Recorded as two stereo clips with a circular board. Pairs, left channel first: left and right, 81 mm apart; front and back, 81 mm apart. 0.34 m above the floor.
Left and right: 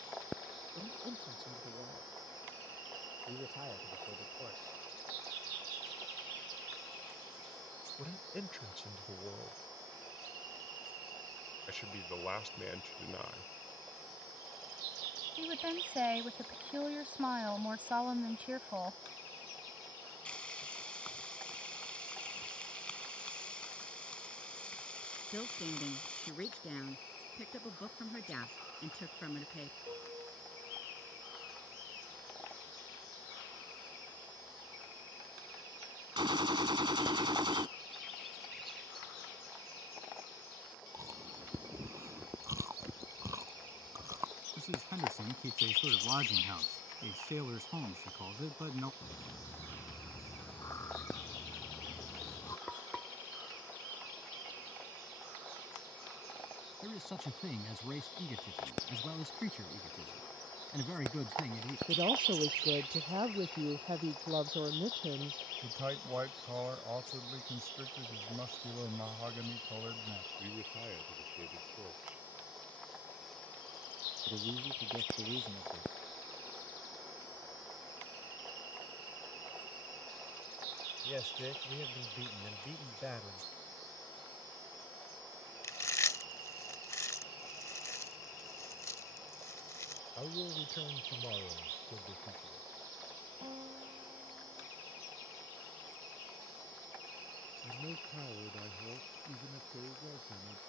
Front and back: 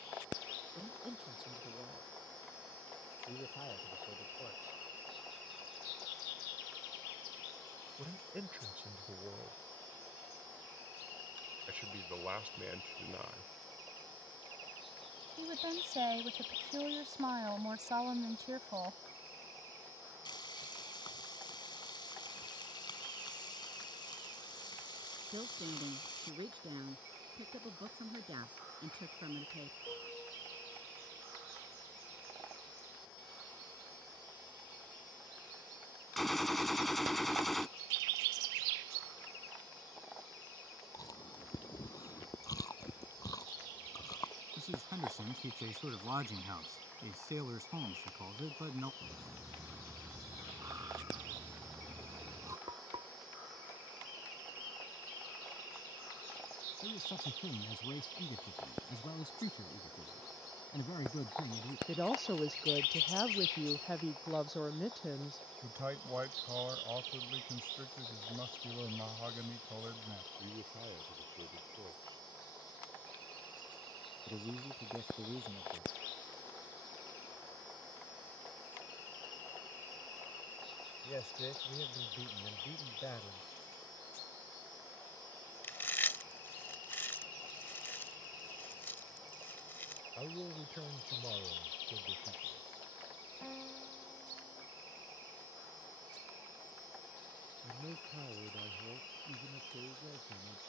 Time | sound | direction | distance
0.8 | a man speaking | 95° right | ?
3.3 | a man speaking | 40° right | ?
8.0 | a man speaking | 165° right | ?
11.7 | a man speaking | 170° left | ?
15.4 | a woman speaking | 160° right | ?
20.2 | frying | 15° left | ?
25.3 | a woman speaking | 165° left | ?
29.9 | a piano | 65° right | ?
36.2 | a gunshot | 90° right | ?
40.9 | chewing | 40° right | ?
44.6 | a man speaking | 135° right | ?
49.0 | laughter | 135° left | ?
52.7 | frying | straight behind | ?
56.8 | a man speaking | 5° right | ?
61.9 | a woman speaking | 90° right | ?
65.6 | a man speaking | 130° right | ?
70.4 | a man speaking | 160° right | ?
74.3 | a man speaking | 115° right | ?
81.0 | a man speaking | 5° right | ?
85.6 | chewing | 55° left | ?
90.2 | a man speaking | 115° left | ?
93.4 | a guitar | 85° right | ?
97.6 | a man speaking | 145° right | ?